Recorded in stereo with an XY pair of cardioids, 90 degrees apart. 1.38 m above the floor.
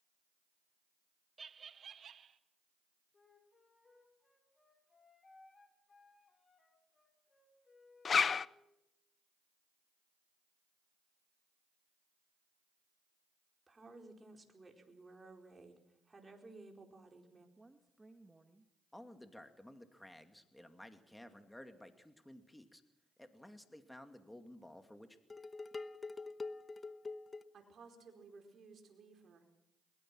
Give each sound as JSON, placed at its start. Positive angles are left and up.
{"t": 1.4, "sound": "laughter", "azimuth_deg": -30, "distance_m": 0.6}
{"t": 3.1, "sound": "a flute", "azimuth_deg": 35, "distance_m": 5.0}
{"t": 8.1, "sound": "a zipper", "azimuth_deg": 45, "distance_m": 0.6}
{"t": 13.7, "sound": "a woman speaking", "azimuth_deg": -25, "distance_m": 4.5}
{"t": 17.6, "sound": "a woman speaking", "azimuth_deg": -15, "distance_m": 1.9}
{"t": 18.9, "sound": "a man speaking", "azimuth_deg": 10, "distance_m": 2.5}
{"t": 25.3, "sound": "dishes clattering", "azimuth_deg": 35, "distance_m": 1.0}
{"t": 27.5, "sound": "a woman speaking", "azimuth_deg": -55, "distance_m": 4.5}